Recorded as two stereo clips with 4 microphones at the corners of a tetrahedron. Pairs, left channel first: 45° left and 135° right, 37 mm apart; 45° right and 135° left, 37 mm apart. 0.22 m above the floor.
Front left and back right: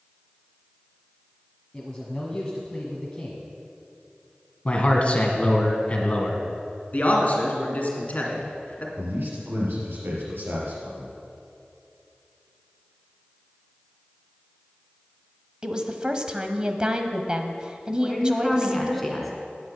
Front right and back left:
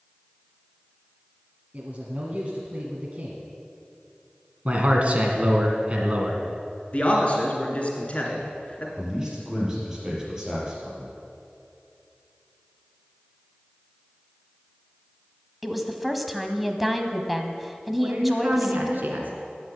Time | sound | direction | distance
1.7 | a man speaking | 115° left | 1.5 m
4.7 | a man speaking | 95° left | 1.8 m
6.9 | a man speaking | 5° left | 2.5 m
9.0 | a man speaking | 150° right | 5 m
15.6 | a woman speaking | 140° right | 1.0 m
18.0 | a woman speaking | 135° left | 2 m